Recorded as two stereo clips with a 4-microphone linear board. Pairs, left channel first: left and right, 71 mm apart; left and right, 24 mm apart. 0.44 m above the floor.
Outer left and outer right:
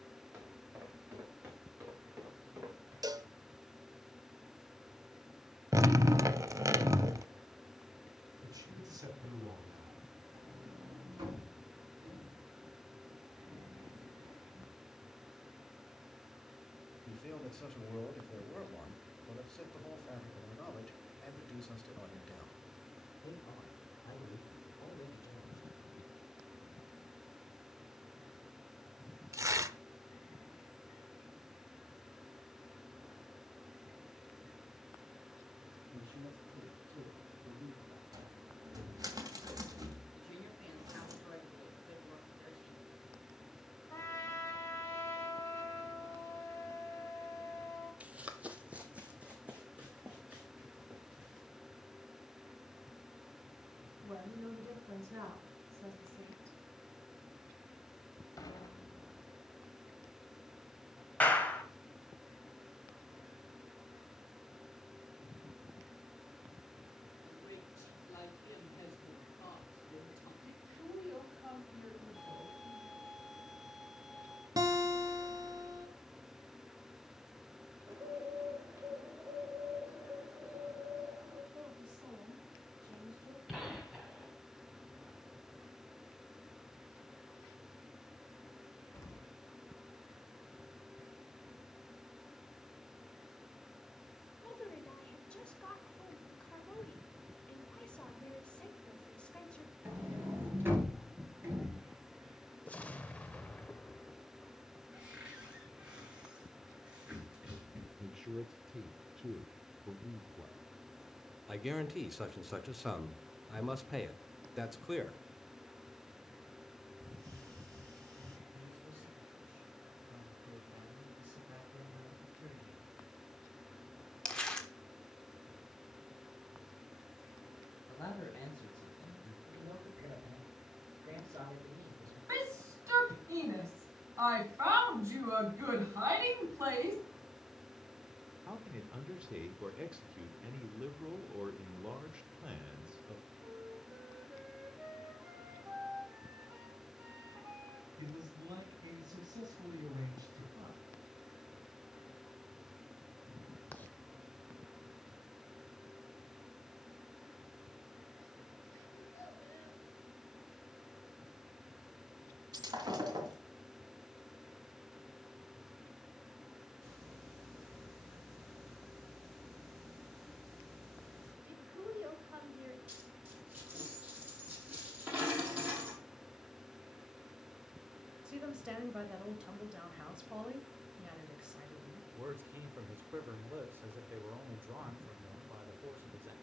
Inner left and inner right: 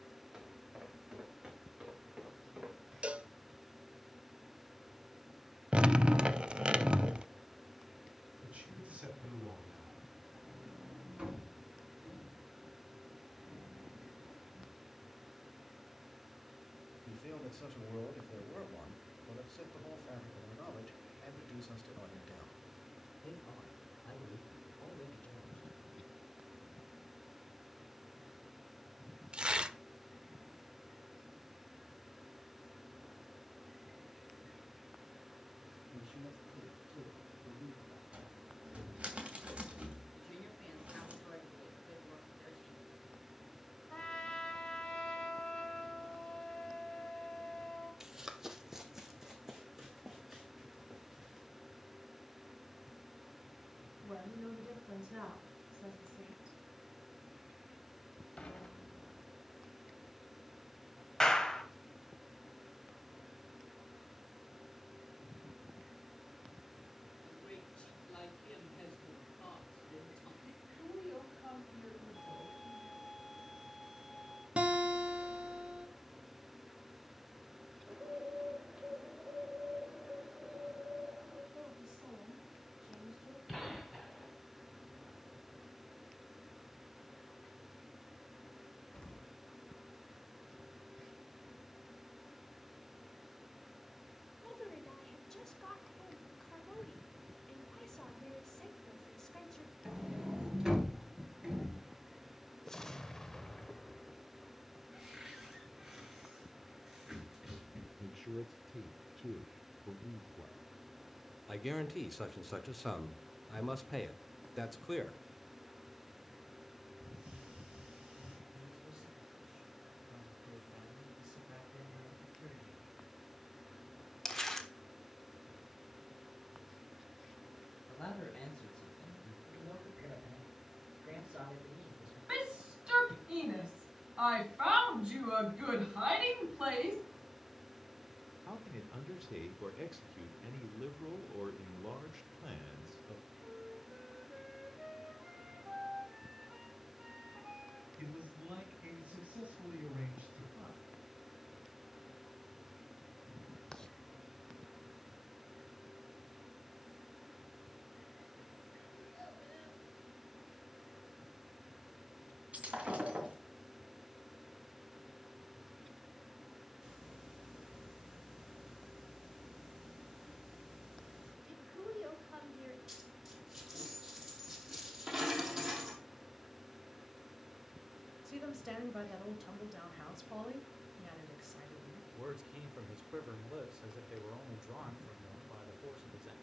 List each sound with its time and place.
0.3 s footsteps: 30° right (ahead or behind), 4.5 m; by 2.9 s 45° right (ahead or behind), 4.5 m
3.0 s a cowbell: 60° right (ahead or behind), 0.6 m
5.7 s dripping: 50° right (ahead or behind), 0.6 m
8.4 s a man speaking: 65° right (ahead or behind), 3 m
10.3 s a sliding door: 65° right (ahead or behind), 4 m
17.1 s a man speaking: 5° left (ahead or behind), 1.7 m
23.2 s a man speaking: 60° left (ahead or behind), 1.6 m
29.3 s tearing paper: 45° right (ahead or behind), 0.6 m
35.9 s a man speaking: 35° right (ahead or behind), 5 m
38.1 s a cupboard door: 60° right (ahead or behind), 2.5 m
40.1 s a woman speaking: centre (ahead or behind), 5 m
43.9 s a trumpet: 35° left (ahead or behind), 2.5 m
48.0 s running footsteps: 20° right (ahead or behind), 0.7 m
54.0 s a woman speaking: 45° right (ahead or behind), 4 m
58.4 s dishes clattering: 55° left (ahead or behind), 1.4 m
61.2 s a clap: 25° left (ahead or behind), 1.6 m
67.2 s a man speaking: 35° left (ahead or behind), 4 m
70.4 s a woman speaking: 10° right (ahead or behind), 3.5 m
72.1 s a violin: centre (ahead or behind), 5.5 m
74.6 s a guitar: 55° right (ahead or behind), 1.8 m
77.9 s a bird: 35° right (ahead or behind), 2.5 m
81.5 s a woman speaking: 20° right (ahead or behind), 4 m
83.5 s a gunshot: centre (ahead or behind), 3 m
88.9 s an explosion: 40° left (ahead or behind), 1.3 m
94.4 s a woman speaking: 15° left (ahead or behind), 1.8 m
99.8 s a sliding door: 30° right (ahead or behind), 2.5 m
102.7 s an explosion: 20° left (ahead or behind), 0.6 m
104.9 s a cupboard door: 20° right (ahead or behind), 6 m
108.0 s a man speaking: 5° right (ahead or behind), 0.8 m
111.5 s a man speaking: 5° right (ahead or behind), 0.8 m
117.0 s a hiss: 50° right (ahead or behind), 6 m
118.5 s a man speaking: 25° right (ahead or behind), 5 m
124.2 s crumpling: 10° left (ahead or behind), 1.3 m
127.9 s a man speaking: 20° left (ahead or behind), 3 m
129.4 s a man speaking: 50° right (ahead or behind), 6.5 m
132.3 s a shout: 45° right (ahead or behind), 4.5 m
138.5 s a man speaking: 15° right (ahead or behind), 0.9 m
143.4 s a flute: 45° right (ahead or behind), 5 m
148.0 s a man speaking: 70° right (ahead or behind), 3 m
153.7 s writing: 25° left (ahead or behind), 0.9 m
158.9 s a child speaking: 35° left (ahead or behind), 4.5 m
162.5 s breaking glass: 75° right (ahead or behind), 2.5 m
166.8 s a hiss: 35° right (ahead or behind), 6 m
171.4 s a woman speaking: 25° right (ahead or behind), 2.0 m
172.9 s a dropped coin: 20° right (ahead or behind), 3.5 m
178.2 s a woman speaking: 15° right (ahead or behind), 2.0 m
182.1 s a man speaking: 30° right (ahead or behind), 1.3 m